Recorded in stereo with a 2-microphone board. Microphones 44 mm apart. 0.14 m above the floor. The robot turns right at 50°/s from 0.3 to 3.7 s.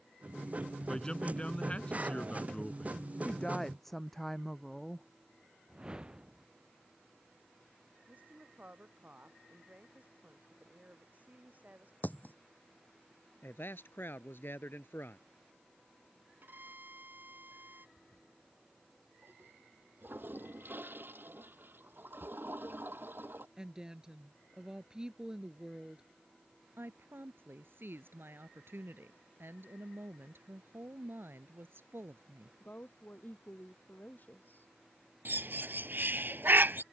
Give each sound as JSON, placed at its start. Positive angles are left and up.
{"t": 0.9, "sound": "a man speaking", "side_deg": 15}
{"t": 3.2, "sound": "a woman speaking", "side_deg": 30}
{"t": 5.7, "sound": "a whoosh", "side_deg": -20}
{"t": 8.1, "sound": "a woman speaking", "side_deg": -35}
{"t": 12.0, "sound": "a dropped coin", "side_deg": 45}
{"t": 13.4, "sound": "a man speaking", "side_deg": 55}
{"t": 16.4, "sound": "a violin", "side_deg": -50}
{"t": 18.0, "sound": "a toilet flushing", "side_deg": -50}
{"t": 23.6, "sound": "a woman speaking", "side_deg": -15}
{"t": 26.8, "sound": "a woman speaking", "side_deg": -60}
{"t": 32.6, "sound": "a woman speaking", "side_deg": 45}
{"t": 35.2, "sound": "a bird", "side_deg": -50}